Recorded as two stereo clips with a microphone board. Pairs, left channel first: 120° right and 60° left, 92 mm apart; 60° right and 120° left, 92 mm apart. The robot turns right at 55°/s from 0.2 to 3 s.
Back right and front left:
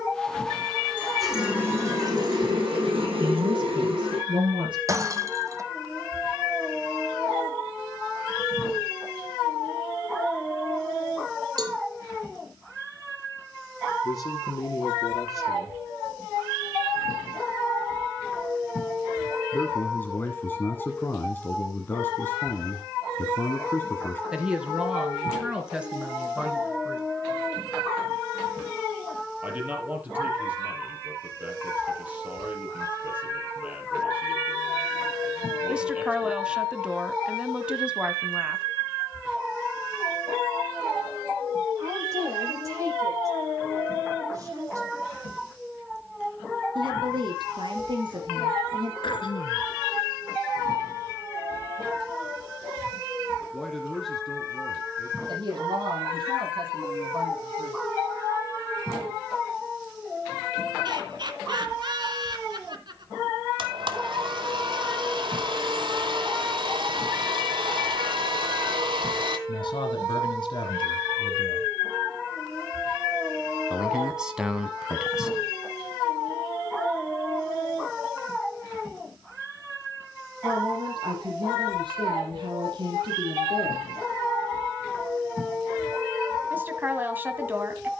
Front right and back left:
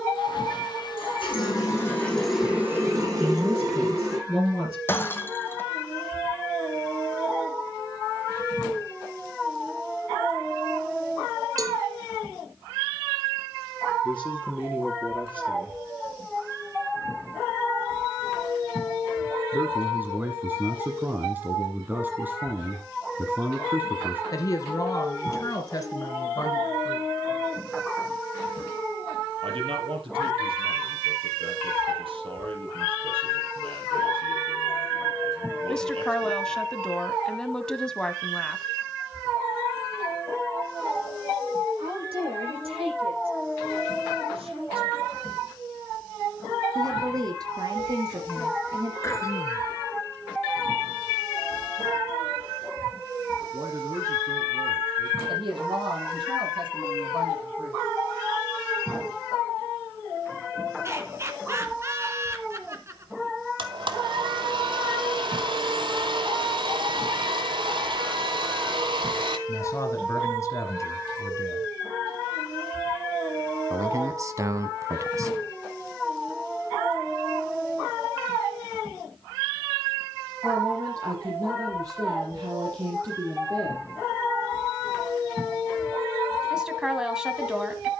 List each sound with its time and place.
1.0 s a running tap: 45° right, 5.5 m; by 4.2 s 65° left, 5.5 m
3.2 s a woman speaking: 45° left, 4 m
4.9 s breaking glass: 5° left, 1.2 m
11.6 s a cowbell: 80° left, 1.1 m
14.0 s a man speaking: 170° right, 4.5 m
19.5 s a man speaking: straight behind, 1.5 m
24.3 s a woman speaking: 15° right, 3 m
29.4 s a man speaking: 130° left, 5 m
35.7 s a woman speaking: 10° left, 1.0 m
41.8 s a woman speaking: 110° left, 10 m
46.8 s a woman speaking: 75° left, 3.5 m
49.0 s throat clearing: 115° right, 0.8 m
53.5 s a man speaking: 150° left, 1.4 m
55.3 s a woman speaking: 95° left, 8 m
60.8 s laughter: 65° left, 2 m
63.6 s a blender: 90° left, 1.0 m
69.5 s a man speaking: 115° right, 2.5 m
73.7 s a man speaking: 135° left, 1.3 m
80.4 s a woman speaking: 70° left, 4 m
86.5 s a woman speaking: 50° left, 1.6 m